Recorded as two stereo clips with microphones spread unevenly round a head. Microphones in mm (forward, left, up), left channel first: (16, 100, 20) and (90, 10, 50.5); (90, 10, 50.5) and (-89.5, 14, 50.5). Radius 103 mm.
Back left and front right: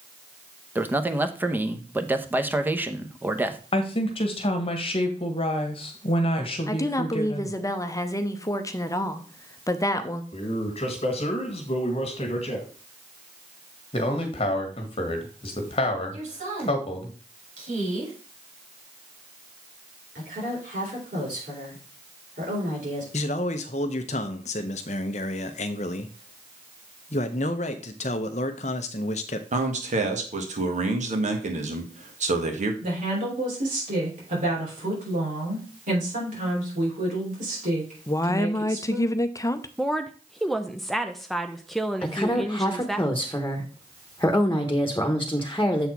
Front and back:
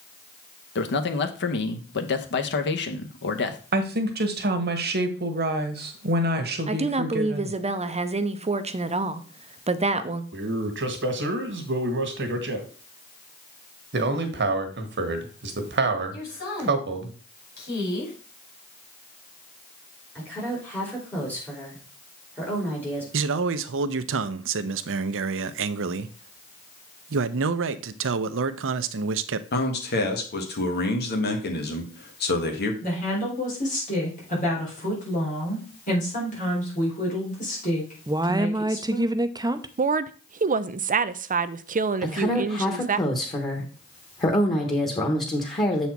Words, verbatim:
There was nothing left for me but death by starvation or death. I think just how my shape will rise when I shall be forgiven. I do not believe Isabella has any fortune at all, but that will... We're trespassers, but we must take our chance. The only power conferred is the power Your son. coupled. Keith. I cut out half her clothes for her. Her own ideas. You should always hold your tongue, said Miss Berengaria angrily. You had no right to tell what Lord Coniston wished kept... Tom's task was to arrange the mechanism so that here... The handle was a stick about a foot long, and sometimes we whittled the stick. Why am I to give an account? Lord, he wasn't satisfied with killing a few Indians. I cut out half her clothes for her. Her own ideas were almost entirely...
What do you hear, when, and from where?
0.8 s a man speaking: 25° left, 1.0 m
3.7 s a woman speaking: 155° left, 1.3 m
6.7 s a woman speaking: 145° left, 0.7 m
10.3 s a man speaking: 170° left, 1.8 m
13.9 s a man speaking: 165° left, 1.5 m
16.1 s a woman speaking: 40° right, 5 m
20.1 s a woman speaking: 85° right, 3.5 m
23.1 s a man speaking: 170° left, 0.6 m
29.5 s a man speaking: 35° right, 1.7 m
32.8 s a woman speaking: 50° right, 4 m
38.1 s a woman speaking: 120° left, 0.6 m
39.8 s a woman speaking: 155° right, 0.5 m
42.0 s a woman speaking: 65° left, 1.2 m